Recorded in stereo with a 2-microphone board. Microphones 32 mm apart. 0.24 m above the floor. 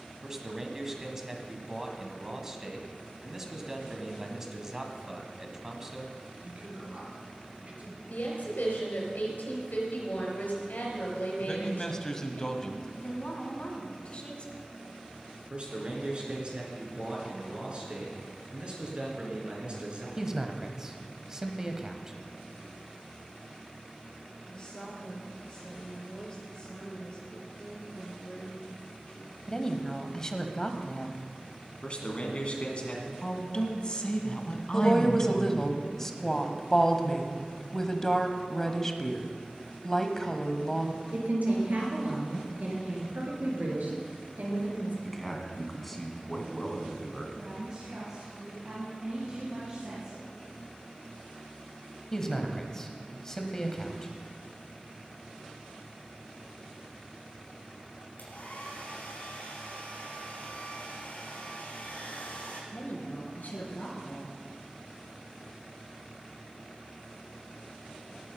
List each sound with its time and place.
0.2 s a man speaking: 20° right (ahead or behind), 1.6 m
6.4 s a man speaking: 70° right (ahead or behind), 4.5 m
8.1 s a woman speaking: 75° left (ahead or behind), 4.5 m
11.4 s a man speaking: 20° left (ahead or behind), 1.2 m
13.0 s a woman speaking: 40° left (ahead or behind), 1.9 m
15.5 s a man speaking: 40° right (ahead or behind), 3.5 m
20.2 s a man speaking: 20° right (ahead or behind), 1.1 m
24.4 s a woman speaking: 30° left (ahead or behind), 5.5 m
29.5 s a woman speaking: 20° left (ahead or behind), 1.0 m
31.8 s a man speaking: 35° left (ahead or behind), 2 m
33.2 s a woman speaking: 35° left (ahead or behind), 1.5 m
34.7 s a woman speaking: 15° left (ahead or behind), 1.1 m
41.1 s a woman speaking: 70° right (ahead or behind), 4 m
45.0 s a man speaking: 10° left (ahead or behind), 2.0 m
47.4 s a woman speaking: 35° right (ahead or behind), 4 m
52.1 s a man speaking: 15° left (ahead or behind), 1.3 m
58.2 s a hair dryer: 65° left (ahead or behind), 3 m
62.7 s a woman speaking: 70° left (ahead or behind), 3.5 m